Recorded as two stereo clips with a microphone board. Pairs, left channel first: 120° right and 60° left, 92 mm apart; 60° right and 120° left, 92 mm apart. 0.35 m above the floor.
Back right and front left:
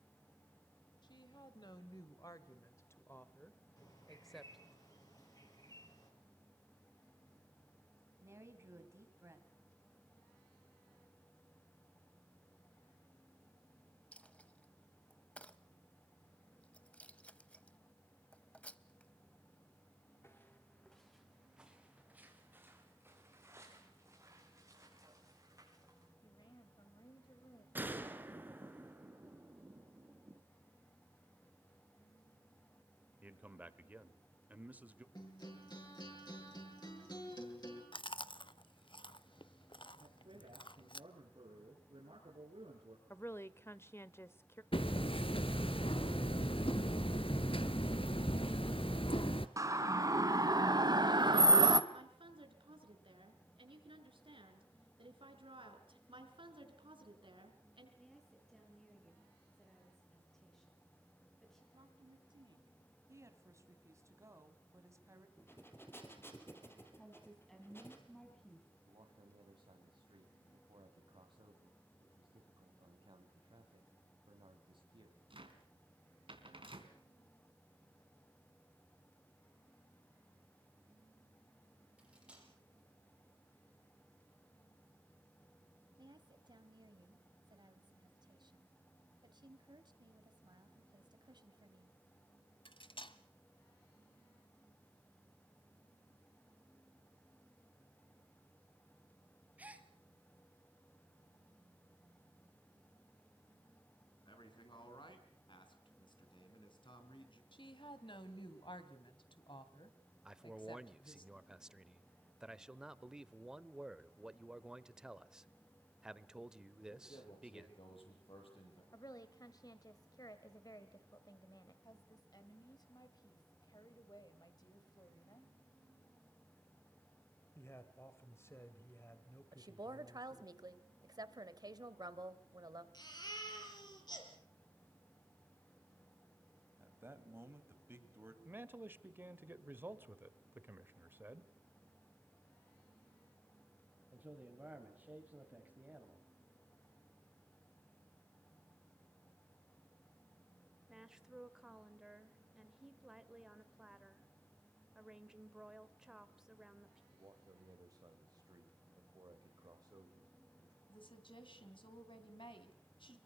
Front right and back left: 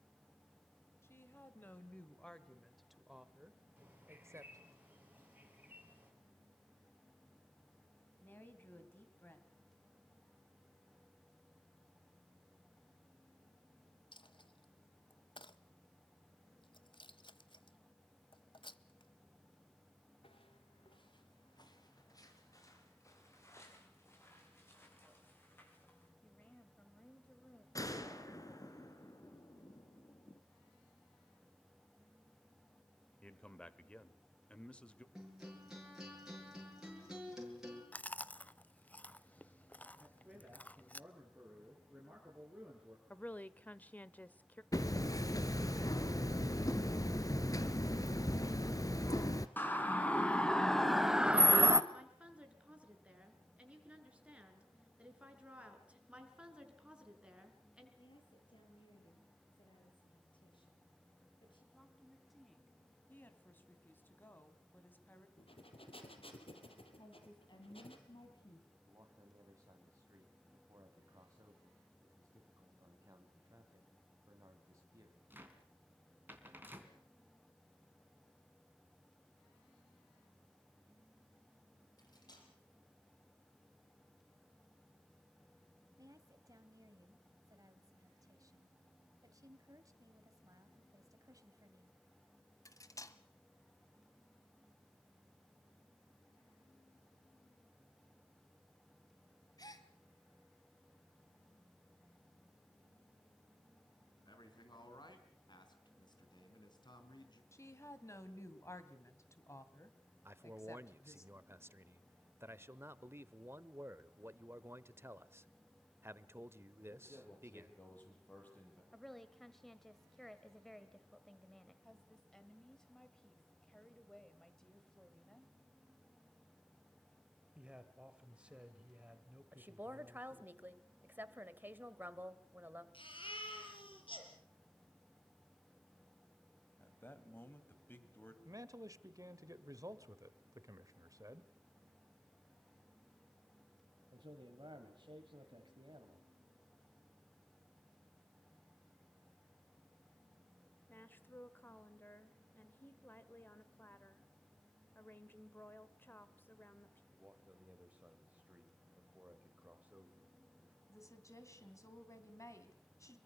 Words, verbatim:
She had no new argument to offer, except... Mary drew a deep breath. He had come back again, and Missus Go... Remarkable ruins were... A really conscientious cure... My funds are deposited there, and you can understand that if I draw out... My funds are deposited there, and... May I sit down near you? Said Alice in hesitation. But she brought him up to me. He at first refused to go, but his pirate... Has this eminent my piece? Walked on the other side of the street, before I could cross over. It was difficult on account of the traffic. Bernard disappeared. May I sit down near you? Said Alice in hesitation. But she encouraged me with a smile and placed a cushion for me. Everything all right? Asked Mister Damon as Tom Reed. She had no new argument to offer. I forewarn you, Signor Pastrini, that I shall not believe one word of what you are going to tell us. Having told you this, begin. A really conscientious curate is a very difficult thing to manage. Has this enemy to my peace carried away my dear Florina? He had often said he had no pity. She bore her trials meekly, except for an occasional grumble when a love... At that moment, the big door... Mantelish began to get results with it, the commissioner said. Until the environment shapes and affects the animal. Mash through a colander and heap lightly on a platter, arranging broiled chops around the... Walked on the other side of the street before I could cross over. The suggestion is already made. Should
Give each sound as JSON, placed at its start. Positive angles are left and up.
{"t": 1.0, "sound": "a woman speaking", "azimuth_deg": -115, "distance_m": 2.0}
{"t": 3.8, "sound": "a bird", "azimuth_deg": -170, "distance_m": 5.0}
{"t": 8.2, "sound": "a woman speaking", "azimuth_deg": 5, "distance_m": 2.0}
{"t": 14.1, "sound": "a dropped coin", "azimuth_deg": -45, "distance_m": 1.0}
{"t": 20.2, "sound": "footsteps", "azimuth_deg": -60, "distance_m": 2.0}
{"t": 26.2, "sound": "a woman speaking", "azimuth_deg": -130, "distance_m": 2.0}
{"t": 27.8, "sound": "a gunshot", "azimuth_deg": -10, "distance_m": 1.9}
{"t": 33.2, "sound": "a man speaking", "azimuth_deg": 5, "distance_m": 1.3}
{"t": 35.1, "sound": "a guitar", "azimuth_deg": -155, "distance_m": 8.0}
{"t": 37.9, "sound": "chewing", "azimuth_deg": -130, "distance_m": 0.6}
{"t": 40.0, "sound": "a man speaking", "azimuth_deg": 40, "distance_m": 5.5}
{"t": 43.1, "sound": "a woman speaking", "azimuth_deg": -110, "distance_m": 0.9}
{"t": 44.7, "sound": "hammering", "azimuth_deg": -110, "distance_m": 1.5}
{"t": 49.6, "sound": "a siren", "azimuth_deg": 10, "distance_m": 3.5}
{"t": 51.9, "sound": "a woman speaking", "azimuth_deg": 45, "distance_m": 5.0}
{"t": 56.1, "sound": "a woman speaking", "azimuth_deg": 40, "distance_m": 5.0}
{"t": 58.0, "sound": "a woman speaking", "azimuth_deg": -35, "distance_m": 8.5}
{"t": 61.7, "sound": "a woman speaking", "azimuth_deg": 30, "distance_m": 3.0}
{"t": 63.1, "sound": "a woman speaking", "azimuth_deg": 5, "distance_m": 2.5}
{"t": 65.4, "sound": "breathing", "azimuth_deg": -55, "distance_m": 3.5}
{"t": 67.0, "sound": "a woman speaking", "azimuth_deg": -35, "distance_m": 3.5}
{"t": 68.9, "sound": "a man speaking", "azimuth_deg": 70, "distance_m": 1.9}
{"t": 75.3, "sound": "a cupboard door", "azimuth_deg": 55, "distance_m": 3.0}
{"t": 82.0, "sound": "cutlery clinking", "azimuth_deg": -20, "distance_m": 6.5}
{"t": 86.0, "sound": "a woman speaking", "azimuth_deg": 80, "distance_m": 2.5}
{"t": 92.7, "sound": "cutlery clinking", "azimuth_deg": -110, "distance_m": 1.4}
{"t": 99.6, "sound": "a gasp", "azimuth_deg": -15, "distance_m": 1.8}
{"t": 104.2, "sound": "a man speaking", "azimuth_deg": -95, "distance_m": 4.0}
{"t": 107.5, "sound": "a woman speaking", "azimuth_deg": -115, "distance_m": 2.0}
{"t": 110.2, "sound": "a man speaking", "azimuth_deg": 135, "distance_m": 0.9}
{"t": 116.9, "sound": "a man speaking", "azimuth_deg": -130, "distance_m": 9.0}
{"t": 118.9, "sound": "a woman speaking", "azimuth_deg": -145, "distance_m": 1.6}
{"t": 121.8, "sound": "a woman speaking", "azimuth_deg": -140, "distance_m": 2.0}
{"t": 127.5, "sound": "a man speaking", "azimuth_deg": -170, "distance_m": 1.8}
{"t": 129.5, "sound": "a woman speaking", "azimuth_deg": 60, "distance_m": 1.5}
{"t": 132.9, "sound": "a baby crying", "azimuth_deg": -80, "distance_m": 5.0}
{"t": 136.8, "sound": "a man speaking", "azimuth_deg": 0, "distance_m": 2.5}
{"t": 138.4, "sound": "a man speaking", "azimuth_deg": 110, "distance_m": 1.4}
{"t": 144.1, "sound": "a man speaking", "azimuth_deg": 130, "distance_m": 2.5}
{"t": 150.9, "sound": "a woman speaking", "azimuth_deg": -15, "distance_m": 1.6}
{"t": 157.1, "sound": "a man speaking", "azimuth_deg": 55, "distance_m": 1.5}
{"t": 160.9, "sound": "a woman speaking", "azimuth_deg": -110, "distance_m": 3.0}